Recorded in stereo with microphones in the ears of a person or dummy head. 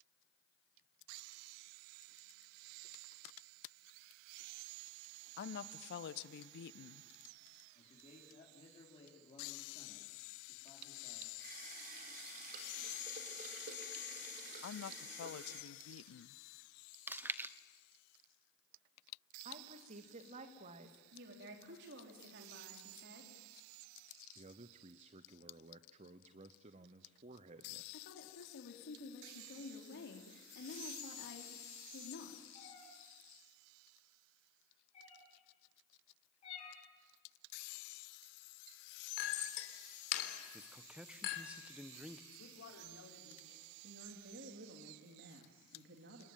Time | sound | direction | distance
5.4 | a woman speaking | 65° left (ahead or behind) | 1.2 m
7.8 | a man speaking | 35° left (ahead or behind) | 4.5 m
11.4 | a running tap | 55° right (ahead or behind) | 3 m
14.6 | a woman speaking | 80° left | 0.7 m
17.1 | chewing | 10° right (ahead or behind) | 0.8 m
19.4 | a woman speaking | 45° right (ahead or behind) | 2.0 m
21.1 | a woman speaking | 70° right (ahead or behind) | 4 m
24.4 | a man speaking | 35° right (ahead or behind) | 0.9 m
27.9 | a woman speaking | 65° left (ahead or behind) | 3 m
32.5 | a cat meowing | 35° left (ahead or behind) | 6.5 m
39.2 | a clink | 65° left (ahead or behind) | 3.5 m
40.5 | a man speaking | 10° right (ahead or behind) | 1.0 m
42.3 | a man speaking | 75° left (ahead or behind) | 5 m
43.8 | a woman speaking | 70° right (ahead or behind) | 2.5 m